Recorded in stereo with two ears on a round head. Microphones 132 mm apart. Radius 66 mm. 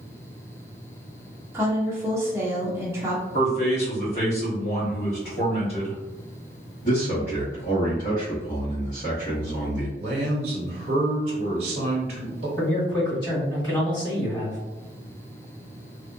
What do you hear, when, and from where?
1.5 s a woman speaking: 20° right (ahead or behind), 1.0 m
3.3 s a man speaking: 45° left (ahead or behind), 1.5 m
6.8 s a man speaking: 60° left (ahead or behind), 1.3 m
10.0 s a man speaking: 45° right (ahead or behind), 0.8 m
12.6 s a man speaking: 30° left (ahead or behind), 1.9 m